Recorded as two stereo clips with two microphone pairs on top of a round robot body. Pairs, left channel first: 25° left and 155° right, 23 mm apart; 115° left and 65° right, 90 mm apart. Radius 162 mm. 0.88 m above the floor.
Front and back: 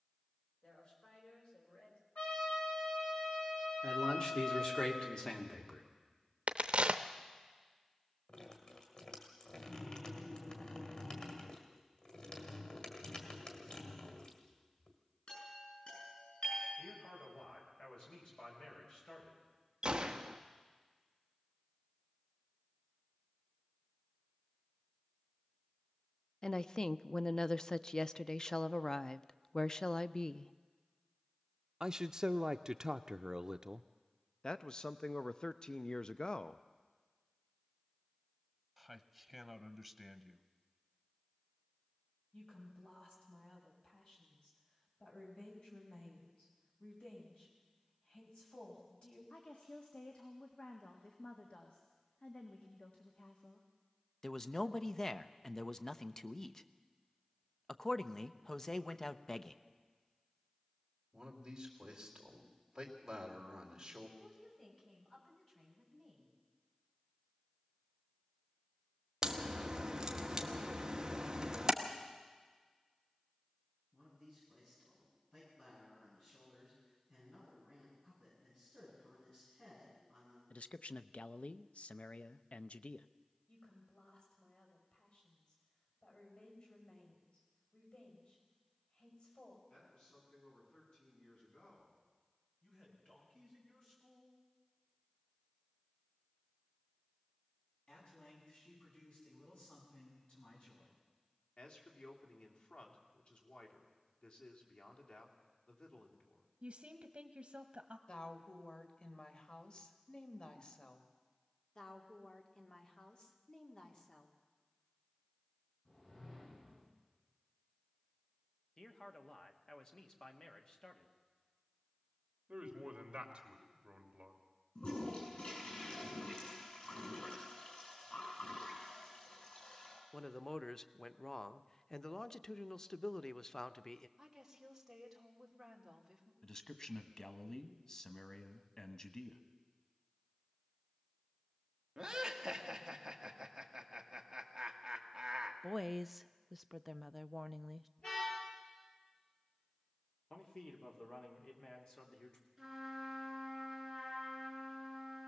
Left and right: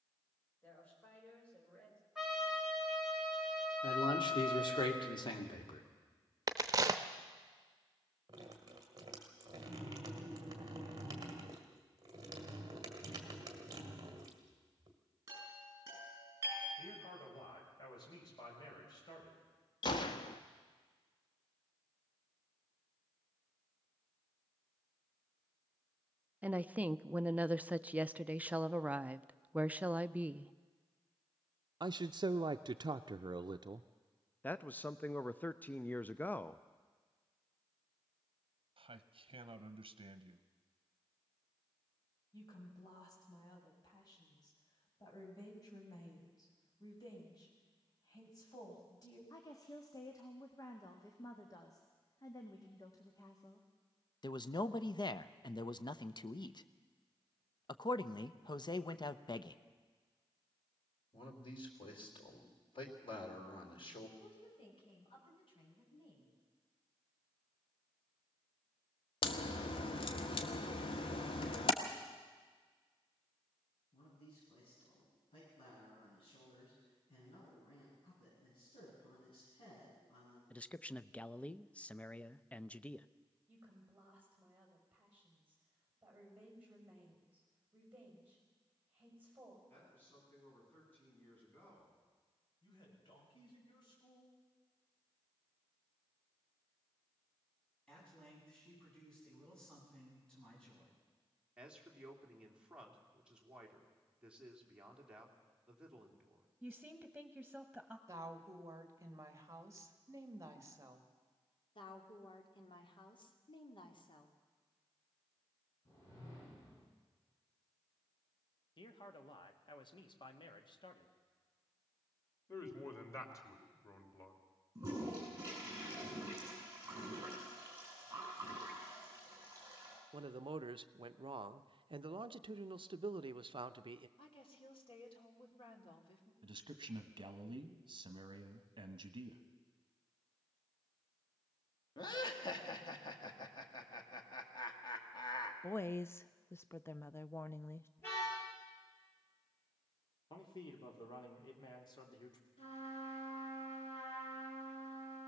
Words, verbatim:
At lunch, these are scraped and sandpapered. You've heard a lot how his niece by marriage started. And I think when another such yesterday shall have arrived, where shall I be? I should so like to talk to her a little. That was something over thirteen years ago. I cannot understand you. You can blast my other passions, but revenge remains. Revenge. Henceforth, dear. I guess he'll stay at home with Randolph if Mother does, and then we can go to the castle. There was nobody there, and there was nothing to eat. Accordingly, Jose went out begging. One of these placed a fake ladder on the shoulder. Who do you think came up in the train with me? One of these placed a fake ladder on his shoulders, and another ran up it and stood upon his head on the... A description of Galilee, Samaria, and Judea. You can blast my other passions, but revenge remains. Revenge. Henceforth. That was something over thirteen years ago. You had donkeys at your school? At length she produced a little something to my joy. As for the opening in front, which is wider, this is, beyond a doubt, the Vittelin door. You seem to think yourself the... Thou who art in my house, name thyself. Thou who art in my house, name thyself. Dear heard a lot how his niece by marriage started. There is more than that to it, grown blood. One of the motors went wrong, and the longitudinal stability was found to be... I guess he'll stay at home with Randolph if... A description of Galilee, Samaria, and Judea. Boys, whispered their mother warningly. Twenty feet above the running ape man stood the huge...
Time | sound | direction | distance
0.6 | a woman speaking | 40° left | 5.5 m
2.1 | a trumpet | 15° left | 3.5 m
3.8 | a man speaking | 80° left | 2.5 m
6.5 | a crack | 125° right | 0.5 m
8.3 | dripping | 15° right | 1.7 m
15.3 | a chime | 5° right | 7 m
16.8 | a man speaking | 70° left | 6 m
19.8 | a gunshot | 155° left | 0.5 m
26.4 | a woman speaking | 5° right | 0.7 m
31.8 | a man speaking | 100° right | 0.5 m
34.4 | a man speaking | 60° left | 0.6 m
38.8 | a man speaking | 60° right | 0.9 m
42.3 | a woman speaking | 65° left | 5.5 m
49.3 | a woman speaking | 60° left | 1.7 m
54.2 | a man speaking | 95° left | 1.0 m
61.1 | a man speaking | 135° left | 3.5 m
64.2 | a woman speaking | 85° left | 6.5 m
69.2 | a crack | 140° left | 1.1 m
73.9 | a man speaking | 80° left | 8.5 m
80.5 | a man speaking | 40° left | 0.6 m
83.5 | a woman speaking | 5° left | 6 m
89.7 | a man speaking | 40° left | 9 m
92.6 | a man speaking | 75° left | 7.5 m
97.9 | a man speaking | 30° left | 8.5 m
101.6 | a man speaking | 15° left | 3 m
106.6 | a woman speaking | 160° right | 1.2 m
108.1 | a woman speaking | 10° right | 2 m
111.8 | a woman speaking | 80° left | 2 m
115.8 | a whoosh | 55° left | 9 m
118.8 | a man speaking | 80° left | 1.7 m
122.5 | a man speaking | 170° left | 2.5 m
124.8 | a toilet flushing | 5° right | 6.5 m
130.1 | a man speaking | 40° right | 0.7 m
134.2 | a woman speaking | 130° left | 2.5 m
136.4 | a man speaking | 35° right | 1.3 m
142.0 | laughter | 150° left | 2 m
145.6 | a woman speaking | 140° left | 0.6 m
148.0 | a car horn | 50° left | 10 m
150.3 | a man speaking | 70° left | 3 m
152.6 | a trumpet | 110° left | 6 m